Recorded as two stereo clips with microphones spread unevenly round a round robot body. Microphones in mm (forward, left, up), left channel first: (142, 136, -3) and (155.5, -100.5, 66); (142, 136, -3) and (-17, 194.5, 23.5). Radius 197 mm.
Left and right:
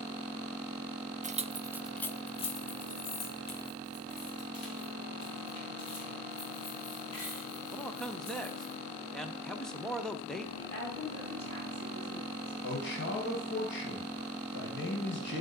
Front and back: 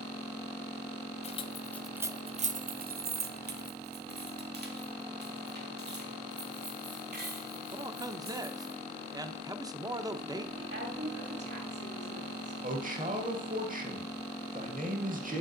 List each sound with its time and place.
1.2 s keys jangling: 15° right, 0.6 m; by 8.7 s 140° left, 4.5 m
7.7 s a man speaking: 105° left, 0.7 m
10.6 s a woman speaking: 170° left, 2.5 m
12.6 s a man speaking: 120° left, 2.5 m